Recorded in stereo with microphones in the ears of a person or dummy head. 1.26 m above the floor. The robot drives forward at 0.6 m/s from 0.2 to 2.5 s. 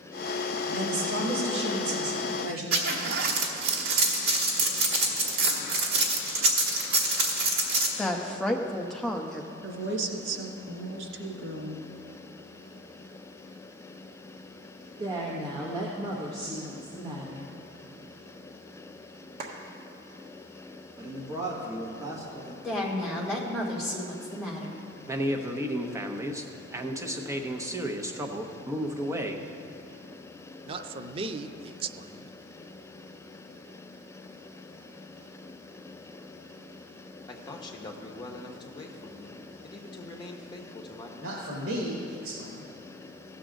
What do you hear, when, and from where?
0.7 s a woman speaking: 70° right (ahead or behind), 3 m; by 2.6 s 50° right (ahead or behind), 3.5 m
2.7 s a zipper: 60° right (ahead or behind), 1.3 m
8.0 s a woman speaking: centre (ahead or behind), 0.6 m
9.6 s a woman speaking: 85° right, 2 m
15.0 s a woman speaking: 25° right (ahead or behind), 1.3 m
19.4 s a clap: 50° right (ahead or behind), 1.3 m
21.0 s a man speaking: 20° right (ahead or behind), 2 m
22.6 s a woman speaking: centre (ahead or behind), 1.7 m
25.1 s a man speaking: 20° right (ahead or behind), 0.8 m
30.6 s a man speaking: 40° right (ahead or behind), 0.5 m
37.3 s a man speaking: 20° left (ahead or behind), 1.1 m
41.2 s a man speaking: 80° right, 1.8 m